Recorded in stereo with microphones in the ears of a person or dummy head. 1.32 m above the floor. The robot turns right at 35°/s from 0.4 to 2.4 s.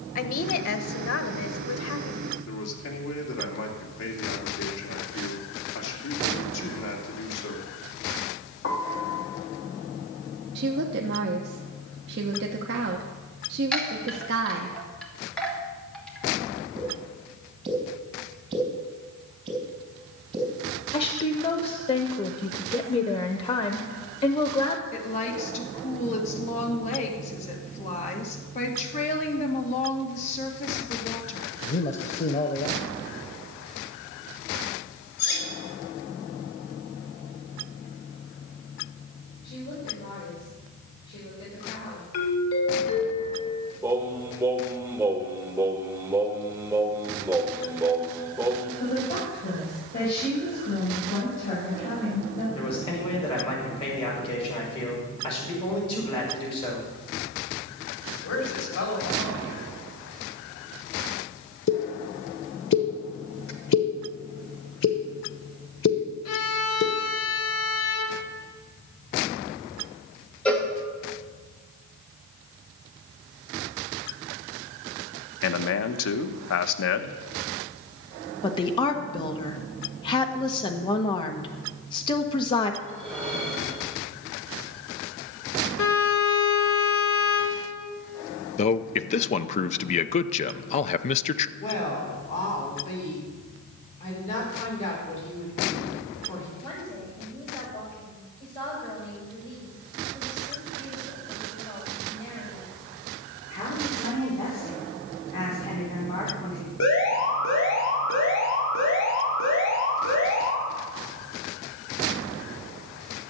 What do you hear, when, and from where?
0.1 s a woman speaking: 55° left, 1.2 m; by 2.2 s 115° left, 1.2 m
2.5 s a man speaking: 80° left, 2.5 m
8.6 s a piano: 75° left (ahead or behind), 2.5 m
10.6 s a woman speaking: 55° right (ahead or behind), 1.0 m
13.7 s a chime: 10° left (ahead or behind), 2.5 m
16.8 s a pop: 25° right (ahead or behind), 3.5 m
20.9 s a woman speaking: 20° left (ahead or behind), 0.8 m
24.9 s a woman speaking: 45° left (ahead or behind), 2.5 m
31.6 s a man speaking: 25° left (ahead or behind), 0.8 m
35.2 s cutlery clinking: 80° left, 4 m
39.4 s a woman speaking: 65° left (ahead or behind), 5 m
42.1 s a doorbell: 70° left (ahead or behind), 2.5 m
43.8 s singing: 10° right (ahead or behind), 1.7 m
48.8 s a woman speaking: 55° left (ahead or behind), 5.5 m
52.5 s a man speaking: 35° left (ahead or behind), 5 m
58.2 s a man speaking: 80° left, 4.5 m
61.7 s a pop: 55° left (ahead or behind), 1.1 m
66.2 s a violin: 80° left, 1.3 m
70.5 s a cowbell: 10° left (ahead or behind), 2.5 m
75.4 s a man speaking: 70° left (ahead or behind), 0.8 m
78.4 s a woman speaking: 35° left (ahead or behind), 1.3 m
82.8 s a whoosh: 10° left (ahead or behind), 5.5 m
85.8 s a violin: 60° left (ahead or behind), 1.2 m
88.6 s a man speaking: 40° left (ahead or behind), 0.6 m
91.6 s a woman speaking: 45° left (ahead or behind), 5.5 m
96.6 s a woman speaking: 35° left (ahead or behind), 7 m
103.5 s a woman speaking: 45° left (ahead or behind), 4.5 m
106.8 s an alarm: 65° left (ahead or behind), 4.5 m